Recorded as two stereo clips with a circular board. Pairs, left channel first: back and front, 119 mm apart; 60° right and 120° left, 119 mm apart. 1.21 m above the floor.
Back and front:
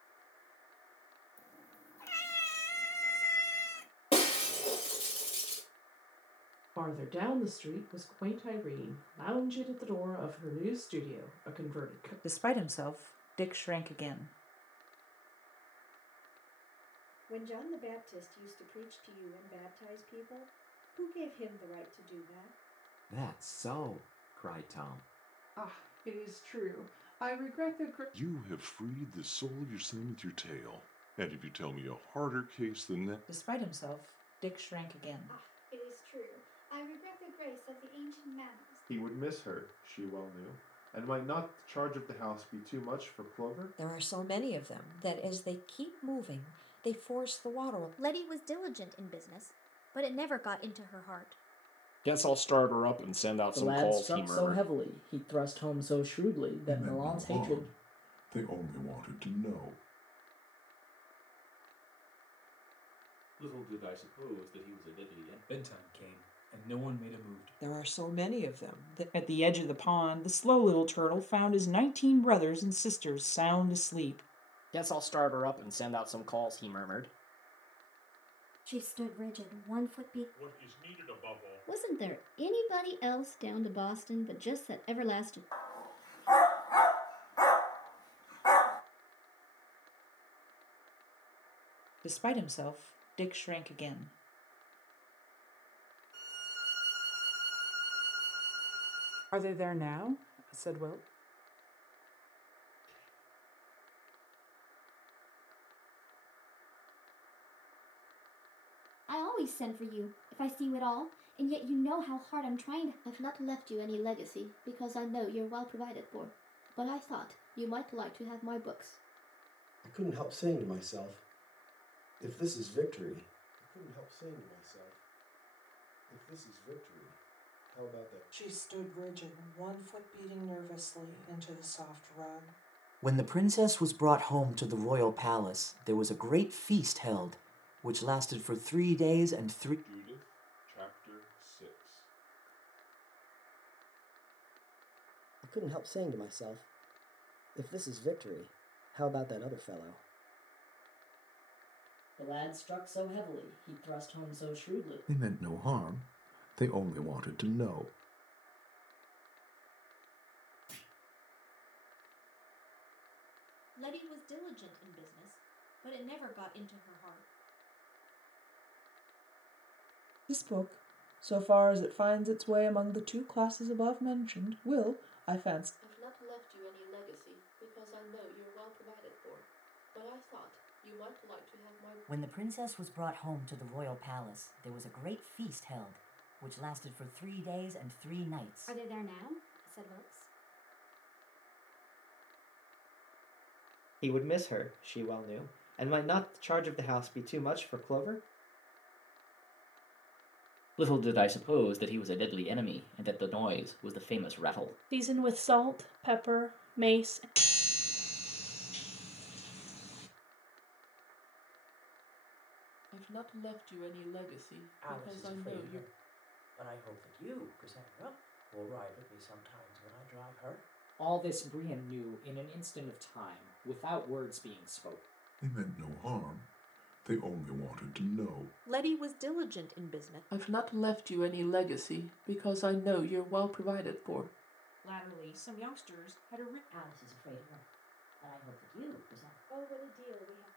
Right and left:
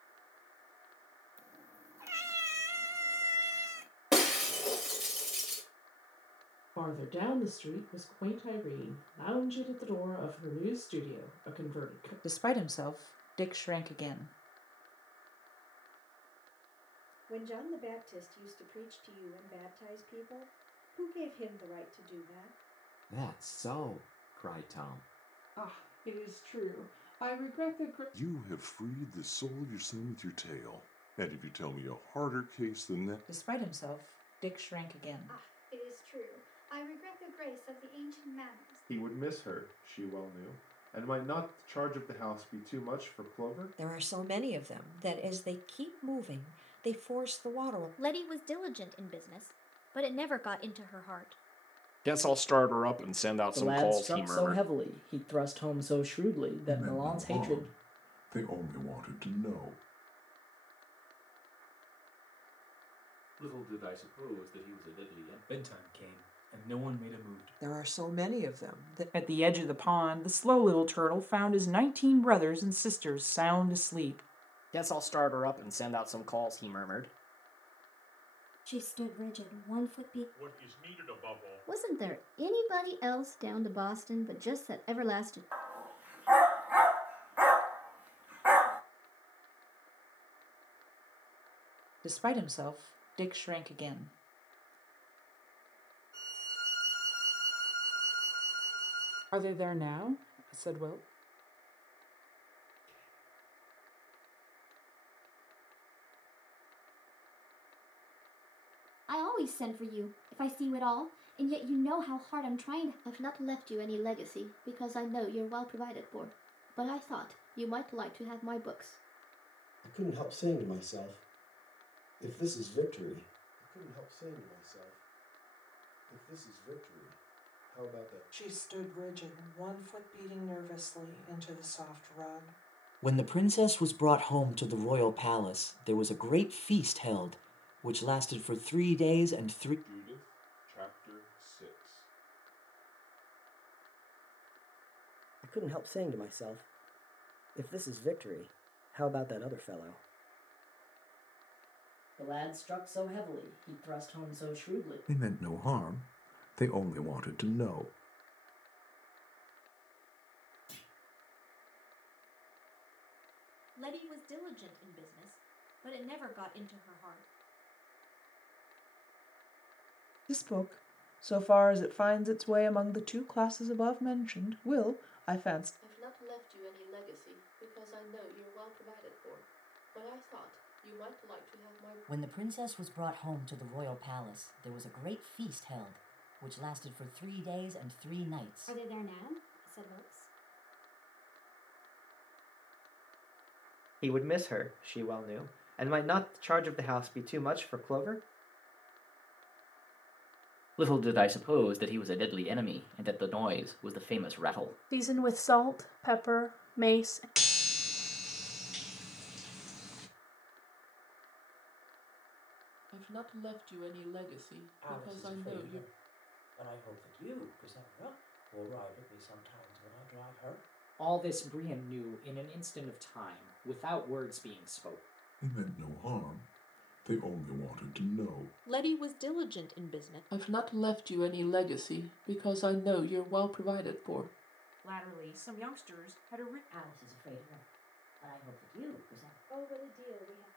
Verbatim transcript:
Farther down the street was quaint Irene, lounging at the door of her new studio, a converted... Despite himself, Dick shrank again. When John the Baptist used to preach to you and baptize people, who gave him the right to do that? That's so, cried Tom. Ah, it is true. I regret the... Gr- you have freed the soul you're saying with your tale. And if you tell me a harder case than that... Despite himself, Dick shrank again. Ah, it is true. I regret the grace of the ancient manners. He would miss her, she well knew, and might not the charge of the house be too much for Clover? There are so many of them that as they keep moving, they force the water. Letty was diligent in business, but it never got into her heart. Guess I'll start her up and send out the some calls. The lad struck so heavily, he thrust home so shrewdly, that Milan's hatred... They only wanted to know. Little did I suppose that he was a deadly end. Bedtime came, and no one made a move. There are so many of them that at the edge of the pond, the slow little turtle found his nineteen brothers and sisters sound asleep. Guess I'll start her up and send out some calls, he murmured. She stood rigid, one foot beat. What is needed above all. Wasn't there anybody else down to Boston but just that everlasting... Despite himself, Dick shrank again. Are they there now? Said Will. I always send for you, if I see you at all, and yet you know how hard I'm trying to... I've not left you any legacy, because I know you're well provided for. But I thought you might like to have my books. I couldn't help saying to myself, if this is victory... I couldn't help saying to myself, if this is victory, how about that? She stood rigid, one foot beating nervously into the soft rug. When the princess was brought home to the royal palace, there was a great feast held, which lasted for three days and three... Judith, chapter six. I couldn't help saying to myself, if this is victory, how about that other fellow? The lad struck so heavily, he thrust home so shrewdly. They meant no harm. They only wanted to know. Letty was diligent in business, but it never got into her heart. This book, so far as it finds its way among the two classes above mentioned, will, I fancy... I've not left you any legacy, because I know you're well provided for. But I thought you might like to have my... When the princess was brought home to the royal palace, there was a great feast held, which lasted for three days and three nights. Are they there now? Said Wilkes. He would miss her, she well knew, and might not the charge of the house be too much for Clover? Little did I suppose that he was a deadly enemy, and that the noise was the famous rattle. Seasoned with salt, pepper, mace... I've not left you any legacy, because I know you... But I hope that you, Cassandra, will ride with me sometimes when I drive her. All this Brian knew in an instant of time, without words being spoken. They meant no harm. They only wanted to know. Letty was diligent in business. I've not left you any legacy, because I know you're well provided for. Latterly, some youngsters had a rich... Alice is afraid of her. But I hope that you, Cassandra... Oh, what a deal we have...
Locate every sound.
1.4 s a cat meowing: 150° left, 0.6 m
4.1 s breaking glass: 155° right, 1.7 m
6.8 s a woman speaking: 85° right, 1.6 m
12.2 s a woman speaking: 115° right, 0.7 m
17.3 s a woman speaking: straight behind, 3.5 m
23.1 s a man speaking: 115° right, 0.7 m
25.6 s a woman speaking: 95° right, 1.2 m
28.1 s a man speaking: 70° right, 0.6 m
33.3 s a woman speaking: 120° right, 1.4 m
35.3 s a woman speaking: 155° right, 5 m
38.9 s a man speaking: 125° right, 1.5 m
43.8 s a woman speaking: 140° left, 0.9 m
48.0 s a woman speaking: 130° right, 0.7 m
52.0 s a man speaking: 145° right, 0.6 m
53.5 s a man speaking: 155° right, 0.8 m
56.7 s a man speaking: 175° right, 2.0 m
63.4 s a man speaking: 170° right, 6 m
65.5 s a man speaking: 175° left, 1.7 m
67.6 s a woman speaking: 175° left, 0.6 m
69.1 s a woman speaking: 165° right, 0.6 m
74.7 s a man speaking: 125° right, 0.7 m
78.7 s a woman speaking: 75° right, 2 m
80.3 s a man speaking: 160° right, 4 m
81.7 s a woman speaking: 175° right, 0.8 m
85.5 s a dog barking: 175° right, 0.7 m
92.0 s a woman speaking: 175° left, 0.8 m
96.1 s a violin: 125° right, 4.5 m
99.3 s a woman speaking: 65° left, 0.6 m
102.9 s whispering: 130° right, 4.5 m
109.1 s a woman speaking: 170° left, 1.8 m
113.0 s a woman speaking: 140° right, 1.6 m
119.8 s a man speaking: 85° right, 2.5 m
123.6 s a man speaking: 165° right, 5 m
128.3 s a woman speaking: 140° right, 4.5 m
133.0 s a man speaking: 60° right, 0.8 m
139.8 s a man speaking: 175° right, 6 m
145.4 s a man speaking: 50° left, 0.5 m
152.2 s a man speaking: 160° right, 6.5 m
155.1 s a man speaking: 10° right, 0.6 m
160.7 s a clunk: 100° right, 3 m
163.8 s a woman speaking: 165° right, 1.7 m
170.3 s a woman speaking: 20° left, 0.6 m
175.8 s a woman speaking: 155° right, 5 m
182.1 s a man speaking: 70° left, 0.9 m
188.7 s a woman speaking: 95° right, 1.8 m
194.0 s a man speaking: 160° right, 1.0 m
200.8 s a man speaking: 160° right, 0.9 m
204.9 s a woman speaking: straight ahead, 0.6 m
207.4 s a chime: 155° right, 1.0 m
212.9 s a woman speaking: 155° left, 1.2 m
214.8 s a woman speaking: 95° right, 3.5 m
221.0 s a man speaking: 145° right, 1.4 m
225.4 s a man speaking: 90° right, 1.7 m
228.7 s a woman speaking: 60° right, 0.7 m
230.3 s a woman speaking: 110° right, 0.9 m
234.8 s a woman speaking: 170° right, 1.5 m
236.7 s a woman speaking: 165° right, 2.5 m
239.5 s a woman speaking: 175° right, 5 m